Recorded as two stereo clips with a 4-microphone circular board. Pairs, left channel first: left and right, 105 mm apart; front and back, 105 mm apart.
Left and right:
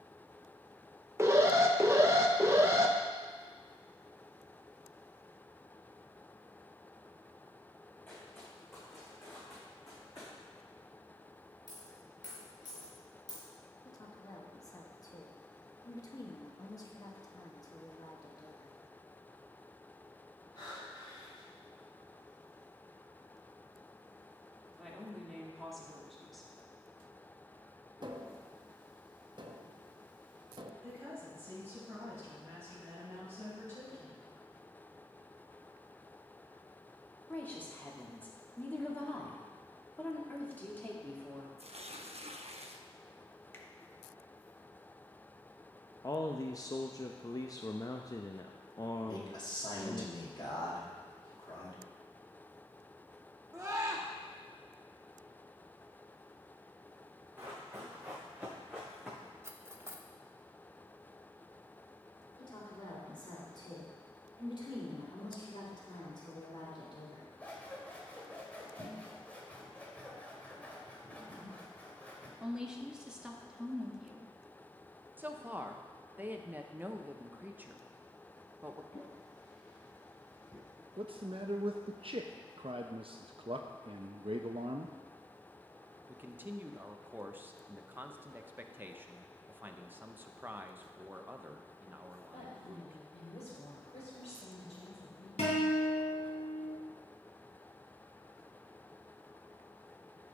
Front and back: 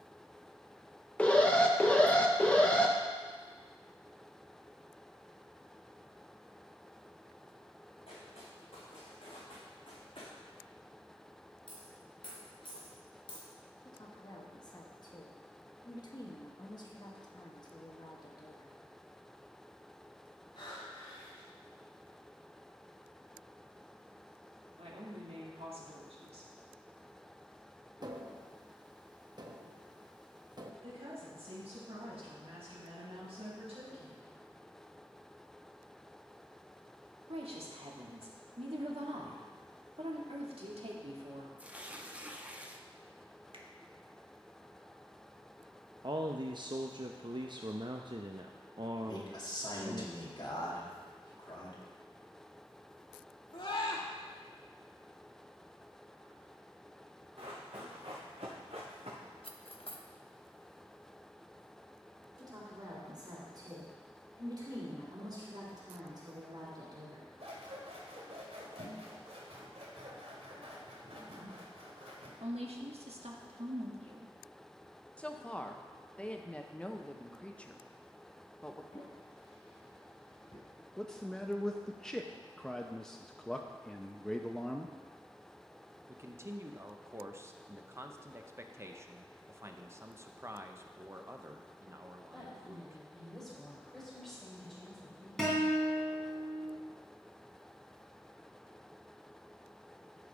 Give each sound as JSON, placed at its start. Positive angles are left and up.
{"t": 1.2, "sound": "an alarm", "azimuth_deg": -70, "distance_m": 1.0}
{"t": 8.1, "sound": "footsteps", "azimuth_deg": 20, "distance_m": 5.0}
{"t": 11.7, "sound": "a dropped coin", "azimuth_deg": 40, "distance_m": 4.0}
{"t": 13.8, "sound": "a woman speaking", "azimuth_deg": 40, "distance_m": 1.5}
{"t": 20.6, "sound": "breathing", "azimuth_deg": 45, "distance_m": 3.5}
{"t": 24.8, "sound": "a woman speaking", "azimuth_deg": 180, "distance_m": 2.0}
{"t": 28.0, "sound": "tapping", "azimuth_deg": -135, "distance_m": 0.8}
{"t": 30.8, "sound": "a woman speaking", "azimuth_deg": -155, "distance_m": 4.5}
{"t": 37.3, "sound": "a woman speaking", "azimuth_deg": 165, "distance_m": 1.9}
{"t": 41.6, "sound": "tearing paper", "azimuth_deg": -105, "distance_m": 0.8}
{"t": 43.5, "sound": "a finger snap", "azimuth_deg": 155, "distance_m": 1.2}
{"t": 46.0, "sound": "a man speaking", "azimuth_deg": 145, "distance_m": 0.5}
{"t": 49.1, "sound": "a man speaking", "azimuth_deg": 45, "distance_m": 2.5}
{"t": 53.5, "sound": "a scream", "azimuth_deg": -15, "distance_m": 1.4}
{"t": 57.4, "sound": "running footsteps", "azimuth_deg": -160, "distance_m": 4.0}
{"t": 59.4, "sound": "cutlery clinking", "azimuth_deg": -25, "distance_m": 0.9}
{"t": 62.4, "sound": "a woman speaking", "azimuth_deg": 135, "distance_m": 3.0}
{"t": 67.4, "sound": "scissors", "azimuth_deg": 165, "distance_m": 2.0}
{"t": 72.4, "sound": "a woman speaking", "azimuth_deg": -175, "distance_m": 1.3}
{"t": 75.2, "sound": "a woman speaking", "azimuth_deg": -60, "distance_m": 0.7}
{"t": 78.9, "sound": "a drawer", "azimuth_deg": 25, "distance_m": 5.0}
{"t": 81.0, "sound": "a man speaking", "azimuth_deg": -85, "distance_m": 0.6}
{"t": 86.1, "sound": "a man speaking", "azimuth_deg": -145, "distance_m": 0.7}
{"t": 92.3, "sound": "a woman speaking", "azimuth_deg": 85, "distance_m": 4.0}
{"t": 95.4, "sound": "a guitar", "azimuth_deg": 85, "distance_m": 3.0}